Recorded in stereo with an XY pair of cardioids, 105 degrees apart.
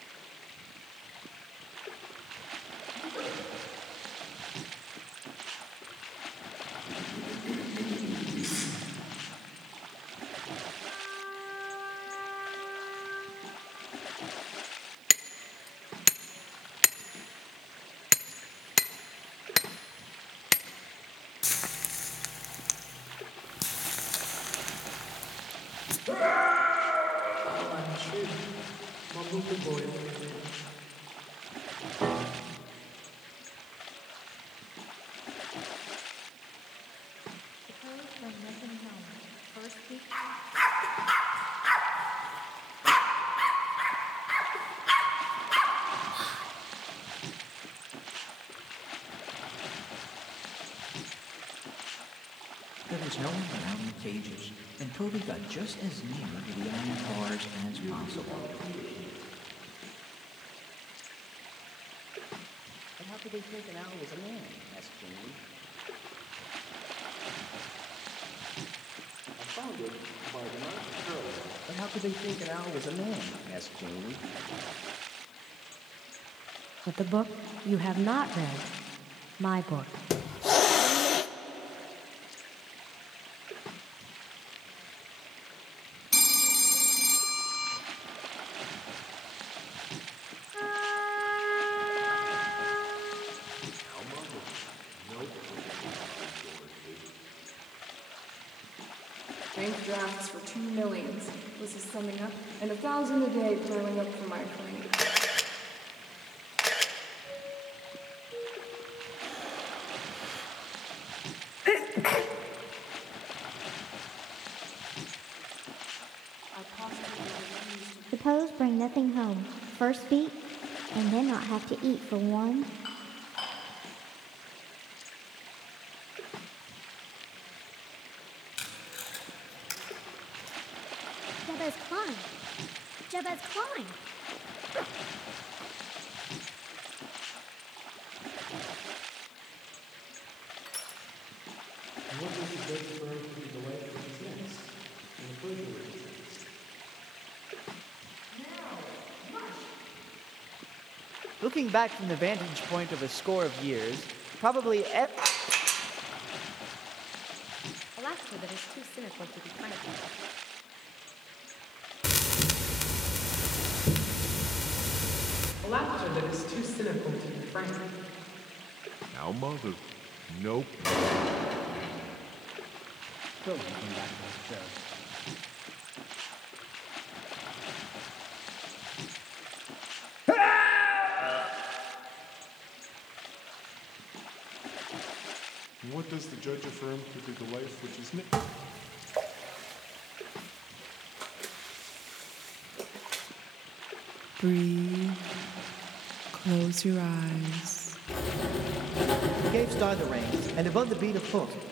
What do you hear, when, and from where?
3.0 s a giggle: 20° left, 8 m
6.9 s a cough: 25° left, 4.5 m
8.4 s tape being pulled: 30° left, 7.5 m
10.9 s a trumpet: 50° left, 4 m
15.1 s hammering: 25° left, 0.6 m
21.4 s frying: 30° left, 0.8 m
26.1 s a scream: 35° left, 6.5 m
27.4 s a woman speaking: straight ahead, 5 m
32.0 s a piano: 25° right, 1.2 m
37.7 s a woman speaking: 60° left, 2.5 m
40.1 s a dog barking: 15° left, 4.5 m
46.1 s whispering: 45° right, 0.6 m
52.9 s a man speaking: 30° left, 1.9 m
57.7 s a man speaking: 50° left, 9 m
63.0 s a man speaking: 10° left, 2 m
69.4 s a man speaking: 30° right, 3 m
71.7 s a man speaking: 30° left, 2 m
76.9 s a woman speaking: 45° right, 0.9 m
80.1 s a hiss: 60° left, 0.5 m
86.1 s a phone ringing: 10° left, 1.3 m
90.5 s a trumpet: straight ahead, 3.5 m
93.8 s a man speaking: 15° left, 4 m
99.6 s a woman speaking: 5° right, 2.5 m
104.9 s a camera shutter: 10° left, 1.6 m
107.2 s a chime: 10° left, 5 m
109.2 s breathing: 15° right, 4 m
111.7 s a sneeze: 55° left, 1.0 m
116.5 s a woman speaking: 45° left, 2.5 m
118.1 s a woman speaking: 60° right, 0.5 m
122.8 s dishes clattering: 65° left, 6.5 m
128.6 s tape being pulled: 65° left, 4 m
131.5 s a woman speaking: 10° right, 0.7 m
134.3 s a zipper: 15° right, 0.6 m
140.7 s crushing: 25° left, 3 m
142.1 s a man speaking: 10° left, 5 m
148.3 s a woman speaking: 50° left, 10 m
151.4 s a man speaking: 30° right, 0.6 m
155.2 s a rattle: 60° right, 1.1 m
158.0 s a woman speaking: 40° left, 1.4 m
162.0 s a thud: 30° left, 2.5 m
165.6 s a woman speaking: 55° left, 6.5 m
169.1 s a man speaking: 50° right, 0.7 m
170.8 s a door slam: 35° left, 5 m
173.4 s a man speaking: 20° right, 2 m
180.3 s a scream: 55° left, 0.8 m
185.8 s a man speaking: 55° left, 1.5 m
188.3 s dishes clattering: 35° right, 1.1 m
194.4 s a woman speaking: 55° right, 0.8 m
198.1 s writing: 45° left, 5 m
199.4 s a man speaking: 60° right, 1.4 m